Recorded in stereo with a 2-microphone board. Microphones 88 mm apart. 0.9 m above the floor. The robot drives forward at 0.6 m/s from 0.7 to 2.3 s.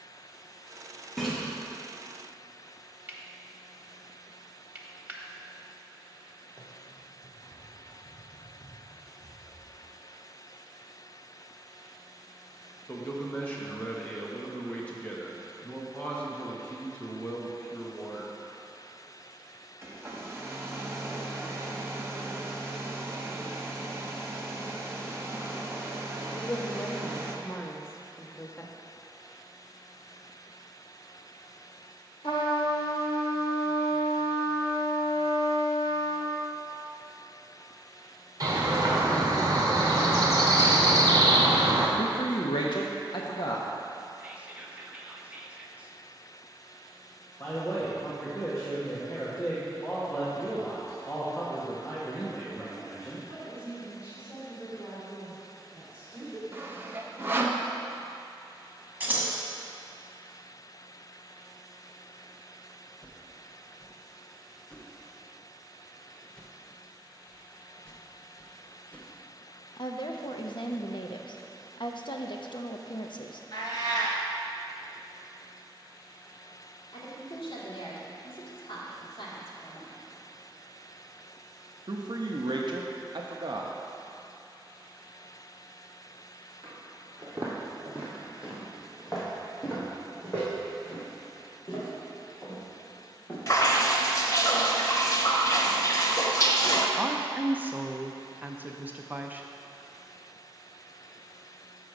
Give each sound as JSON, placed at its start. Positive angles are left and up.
{"t": 1.2, "sound": "a splash", "side_deg": 5, "distance_m": 2.0}
{"t": 3.1, "sound": "cutlery clinking", "side_deg": -20, "distance_m": 1.0}
{"t": 6.6, "sound": "running footsteps", "side_deg": -25, "distance_m": 2.5}
{"t": 12.9, "sound": "a man speaking", "side_deg": 15, "distance_m": 1.1}
{"t": 19.8, "sound": "a hair dryer", "side_deg": -25, "distance_m": 1.0}
{"t": 26.4, "sound": "a woman speaking", "side_deg": 25, "distance_m": 0.9}
{"t": 32.2, "sound": "a trumpet", "side_deg": 75, "distance_m": 1.3}
{"t": 38.4, "sound": "a bird", "side_deg": -40, "distance_m": 1.7}
{"t": 42.0, "sound": "a man speaking", "side_deg": 60, "distance_m": 0.7}
{"t": 44.2, "sound": "whispering", "side_deg": -15, "distance_m": 1.0}
{"t": 47.4, "sound": "a man speaking", "side_deg": 35, "distance_m": 1.2}
{"t": 53.3, "sound": "a woman speaking", "side_deg": -15, "distance_m": 2.5}
{"t": 56.5, "sound": "sawing", "side_deg": -25, "distance_m": 0.6}
{"t": 59.0, "sound": "scissors", "side_deg": -20, "distance_m": 1.4}
{"t": 63.0, "sound": "a whoosh", "side_deg": 10, "distance_m": 1.1}
{"t": 69.8, "sound": "a woman speaking", "side_deg": 60, "distance_m": 0.6}
{"t": 73.5, "sound": "a cat meowing", "side_deg": 45, "distance_m": 1.8}
{"t": 76.9, "sound": "a woman speaking", "side_deg": 70, "distance_m": 2.0}
{"t": 81.9, "sound": "a man speaking", "side_deg": -55, "distance_m": 0.7}
{"t": 86.6, "sound": "footsteps", "side_deg": -45, "distance_m": 1.9}
{"t": 93.5, "sound": "dripping", "side_deg": 40, "distance_m": 0.8}
{"t": 97.0, "sound": "a woman speaking", "side_deg": -20, "distance_m": 0.5}